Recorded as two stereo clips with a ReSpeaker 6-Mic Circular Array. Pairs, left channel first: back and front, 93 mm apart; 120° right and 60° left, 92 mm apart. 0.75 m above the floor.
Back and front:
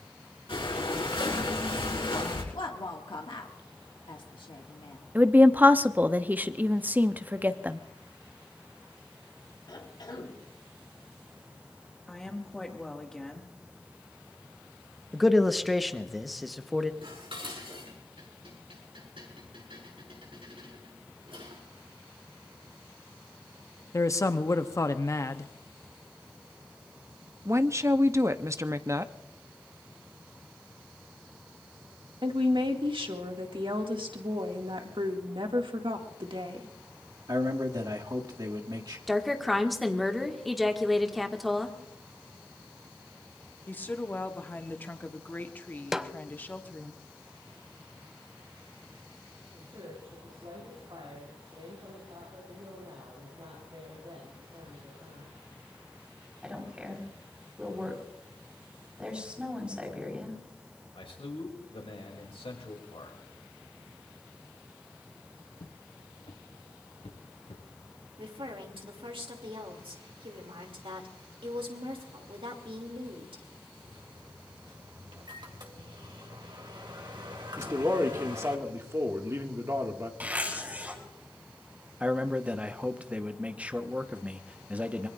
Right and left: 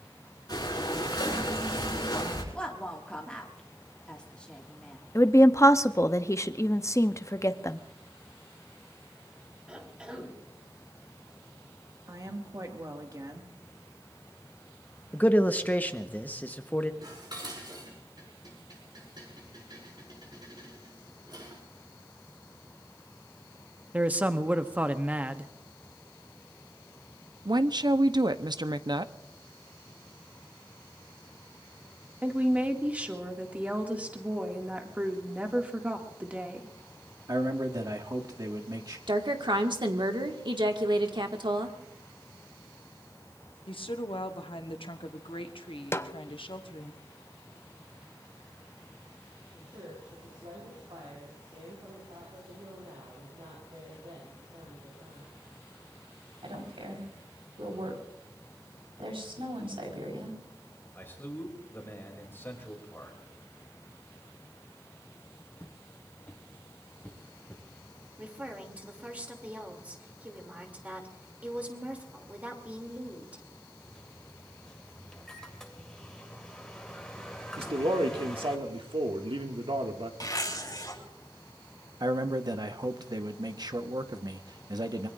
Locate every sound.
0.5 s breathing: 160° right, 5 m
2.5 s a woman speaking: 165° left, 1.8 m
5.2 s a woman speaking: 70° right, 0.7 m
9.7 s a cough: 140° left, 4 m
12.1 s a woman speaking: 95° left, 1.6 m
15.1 s a man speaking: 90° right, 0.9 m
17.0 s dishes clattering: 20° left, 5.5 m
23.9 s a man speaking: 130° left, 0.7 m
27.4 s a woman speaking: 50° left, 0.7 m
32.2 s a woman speaking: 10° right, 1.9 m
37.3 s a man speaking: 30° left, 1.9 m
39.1 s a woman speaking: 90° left, 1.7 m
43.7 s a woman speaking: 110° right, 1.2 m
45.9 s a snare drum: 80° right, 0.6 m
49.5 s a woman speaking: 35° left, 8.5 m
56.4 s a woman speaking: 80° left, 4.5 m
61.0 s a man speaking: 175° left, 3 m
65.6 s footsteps: straight behind, 2.5 m; by 67.6 s 165° left, 3.5 m
68.2 s a woman speaking: 15° right, 2.5 m
73.8 s a microwave: 35° right, 2 m
77.6 s a man speaking: 55° left, 1.8 m
80.2 s a zipper: 75° right, 3.5 m
82.0 s a man speaking: 70° left, 1.0 m